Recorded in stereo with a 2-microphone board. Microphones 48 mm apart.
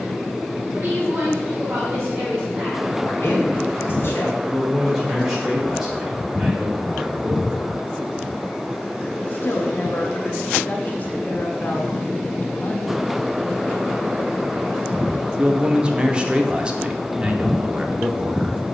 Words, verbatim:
Today we're going to talk about the scary snack. Yeah, we're going to dive straight into this one. I know you want to know. Still, the number of studies that are about The old woman's married straight last night, and I don't know where to look for her.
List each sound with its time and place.
0.7 s a woman speaking: 40° right (ahead or behind), 1.2 m; by 2.9 s 35° right (ahead or behind), 3.5 m
3.0 s a man speaking: 55° left (ahead or behind), 1.3 m
4.5 s a man speaking: 15° right (ahead or behind), 3 m
9.2 s a woman speaking: 40° left (ahead or behind), 0.9 m
15.4 s a man speaking: 20° right (ahead or behind), 0.7 m